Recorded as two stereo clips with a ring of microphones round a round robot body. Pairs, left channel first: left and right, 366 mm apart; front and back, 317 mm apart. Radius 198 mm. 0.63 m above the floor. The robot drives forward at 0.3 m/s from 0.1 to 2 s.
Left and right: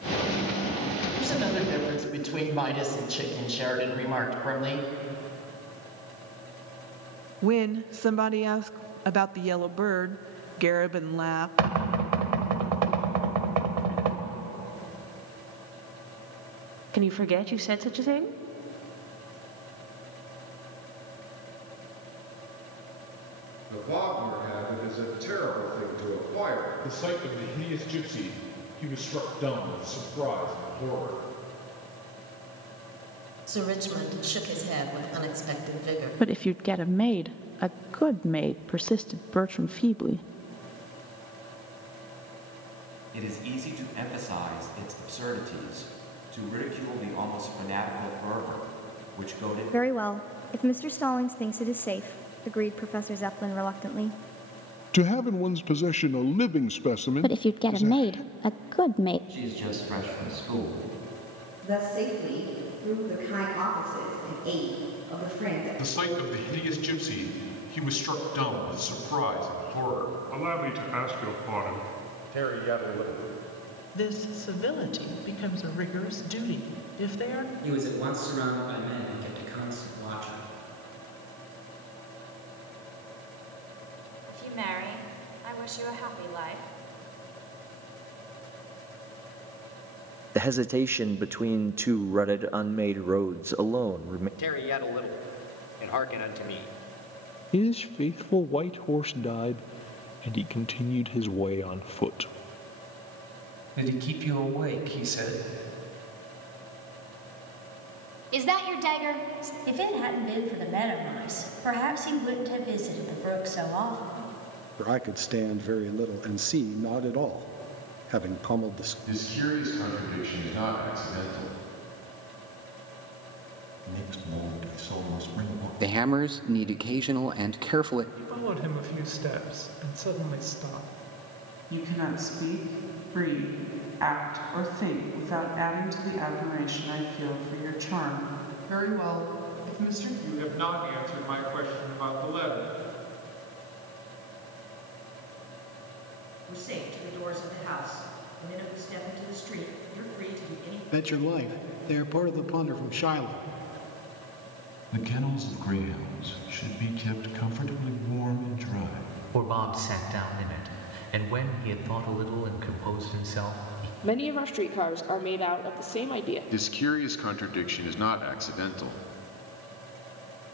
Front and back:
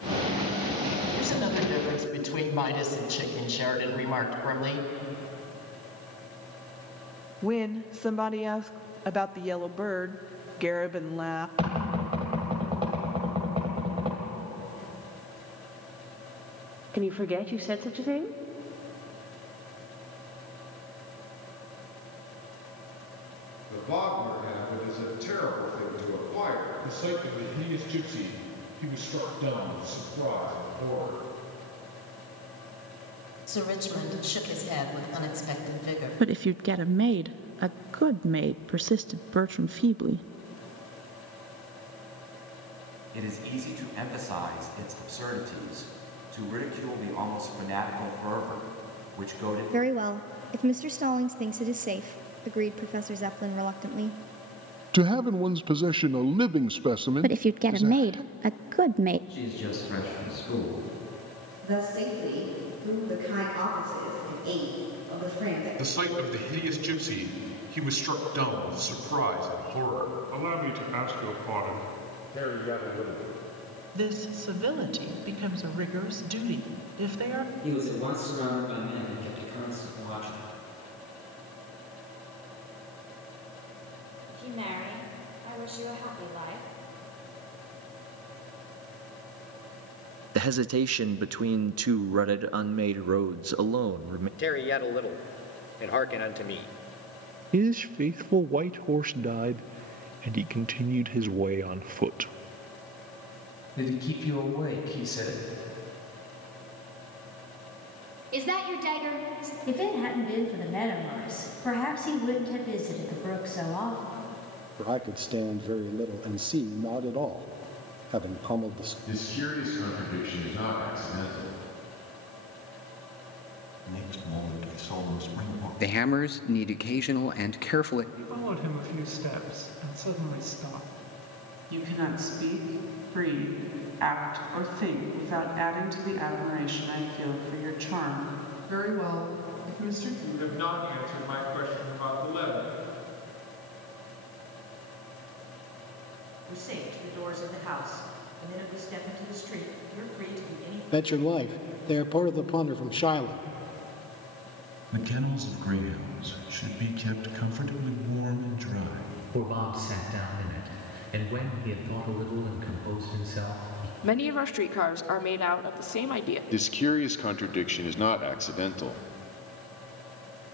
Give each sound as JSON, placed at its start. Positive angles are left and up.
{"t": 1.1, "sound": "a woman speaking", "azimuth_deg": 0, "distance_m": 5.5}
{"t": 7.4, "sound": "a woman speaking", "azimuth_deg": -95, "distance_m": 0.7}
{"t": 11.6, "sound": "knocking", "azimuth_deg": -105, "distance_m": 2.0}
{"t": 16.9, "sound": "a woman speaking", "azimuth_deg": -95, "distance_m": 1.2}
{"t": 23.7, "sound": "a man speaking", "azimuth_deg": -40, "distance_m": 9.0}
{"t": 26.8, "sound": "a man speaking", "azimuth_deg": -175, "distance_m": 10.0}
{"t": 33.5, "sound": "a woman speaking", "azimuth_deg": -40, "distance_m": 4.5}
{"t": 36.2, "sound": "a woman speaking", "azimuth_deg": 175, "distance_m": 0.6}
{"t": 43.1, "sound": "a man speaking", "azimuth_deg": -160, "distance_m": 5.0}
{"t": 49.7, "sound": "a woman speaking", "azimuth_deg": 170, "distance_m": 0.9}
{"t": 54.9, "sound": "a man speaking", "azimuth_deg": 130, "distance_m": 0.5}
{"t": 57.2, "sound": "a woman speaking", "azimuth_deg": 150, "distance_m": 0.5}
{"t": 59.3, "sound": "a man speaking", "azimuth_deg": -65, "distance_m": 6.5}
{"t": 61.6, "sound": "a woman speaking", "azimuth_deg": -160, "distance_m": 9.0}
{"t": 65.8, "sound": "a man speaking", "azimuth_deg": 140, "distance_m": 4.5}
{"t": 70.3, "sound": "a man speaking", "azimuth_deg": -175, "distance_m": 5.5}
{"t": 72.3, "sound": "a man speaking", "azimuth_deg": -80, "distance_m": 3.0}
{"t": 73.9, "sound": "a woman speaking", "azimuth_deg": 145, "distance_m": 3.0}
{"t": 77.6, "sound": "a man speaking", "azimuth_deg": -105, "distance_m": 10.0}
{"t": 84.3, "sound": "a woman speaking", "azimuth_deg": -105, "distance_m": 3.0}
{"t": 90.3, "sound": "a man speaking", "azimuth_deg": -170, "distance_m": 0.7}
{"t": 94.4, "sound": "a man speaking", "azimuth_deg": 50, "distance_m": 1.8}
{"t": 97.5, "sound": "a man speaking", "azimuth_deg": 145, "distance_m": 0.6}
{"t": 103.8, "sound": "a man speaking", "azimuth_deg": -80, "distance_m": 4.0}
{"t": 108.3, "sound": "a woman speaking", "azimuth_deg": -115, "distance_m": 2.5}
{"t": 109.7, "sound": "a woman speaking", "azimuth_deg": -85, "distance_m": 4.5}
{"t": 114.8, "sound": "a man speaking", "azimuth_deg": -115, "distance_m": 1.0}
{"t": 119.1, "sound": "a man speaking", "azimuth_deg": -65, "distance_m": 5.0}
{"t": 123.9, "sound": "a man speaking", "azimuth_deg": -30, "distance_m": 5.0}
{"t": 125.8, "sound": "a man speaking", "azimuth_deg": -20, "distance_m": 0.9}
{"t": 128.2, "sound": "a woman speaking", "azimuth_deg": -140, "distance_m": 3.0}
{"t": 131.7, "sound": "a woman speaking", "azimuth_deg": -170, "distance_m": 5.0}
{"t": 138.7, "sound": "a woman speaking", "azimuth_deg": -135, "distance_m": 5.0}
{"t": 140.2, "sound": "a woman speaking", "azimuth_deg": -50, "distance_m": 8.0}
{"t": 146.5, "sound": "a man speaking", "azimuth_deg": -150, "distance_m": 8.0}
{"t": 150.9, "sound": "a man speaking", "azimuth_deg": 70, "distance_m": 1.7}
{"t": 154.9, "sound": "a man speaking", "azimuth_deg": 135, "distance_m": 4.5}
{"t": 159.3, "sound": "a man speaking", "azimuth_deg": -115, "distance_m": 2.0}
{"t": 164.0, "sound": "a woman speaking", "azimuth_deg": 20, "distance_m": 1.7}
{"t": 166.5, "sound": "a man speaking", "azimuth_deg": 60, "distance_m": 1.5}